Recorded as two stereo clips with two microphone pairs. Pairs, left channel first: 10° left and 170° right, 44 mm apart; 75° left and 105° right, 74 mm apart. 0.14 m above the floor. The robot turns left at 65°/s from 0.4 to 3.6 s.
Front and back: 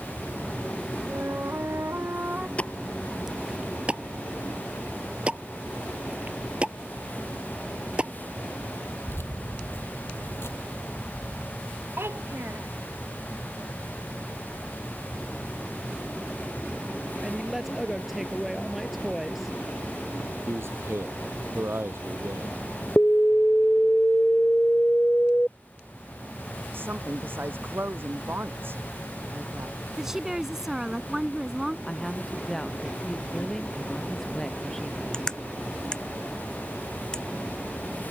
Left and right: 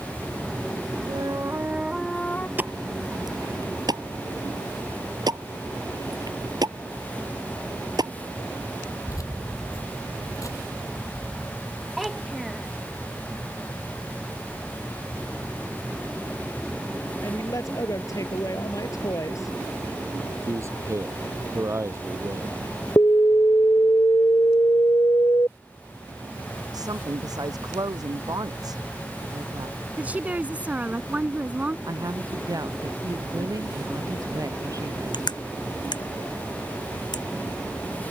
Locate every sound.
1.1 s a flute: 135° right; by 2.5 s 135° left
2.6 s a pop: 45° right; by 8.1 s 110° right
9.1 s keys jangling: 35° left
12.0 s a child speaking: 165° left
17.2 s a man speaking: 105° left
20.5 s a man speaking: 155° right
23.0 s an alarm: 55° left
26.7 s a woman speaking: 135° right
30.0 s a woman speaking: 110° right
31.9 s a woman speaking: 70° right
35.1 s crushing: 85° left